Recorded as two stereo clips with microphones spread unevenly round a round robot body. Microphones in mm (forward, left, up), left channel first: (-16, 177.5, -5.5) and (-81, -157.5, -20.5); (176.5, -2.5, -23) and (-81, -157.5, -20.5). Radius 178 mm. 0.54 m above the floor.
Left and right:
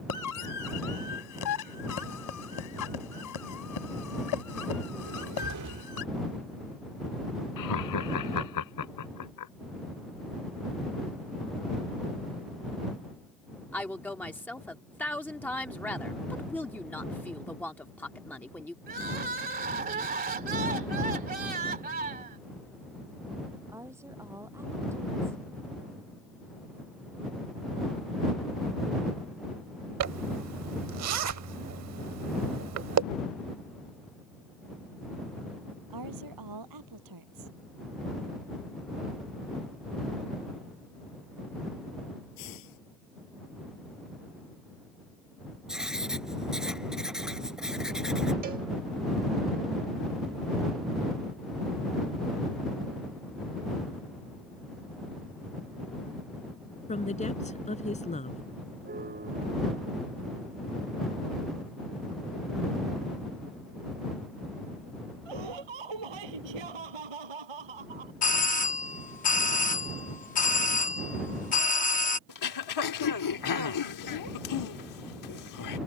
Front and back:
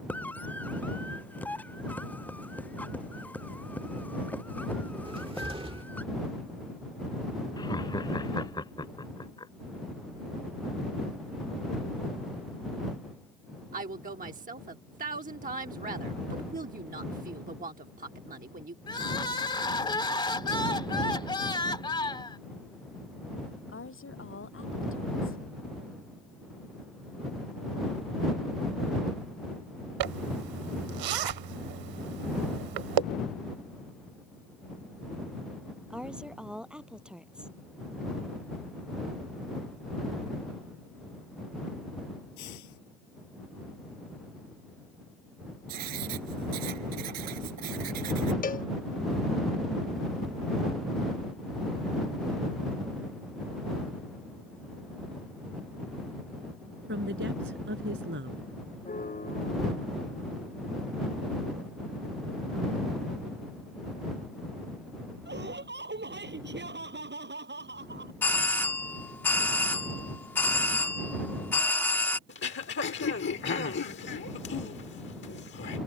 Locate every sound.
0.1 s a scream: 115° left
5.0 s a cupboard door: 80° right
7.6 s laughter: 110° left
13.7 s a woman speaking: 165° left
18.9 s crying: 40° right
23.7 s a woman speaking: 20° right
30.0 s a zipper: 150° right
35.9 s a woman speaking: 60° right
42.4 s a hiss: 40° left
45.7 s writing: 170° left
48.4 s a cowbell: 35° right
56.9 s a woman speaking: 150° left
58.9 s a piano: 35° right
65.2 s laughter: 95° right
68.2 s a doorbell: 100° left
72.3 s throat clearing: 80° left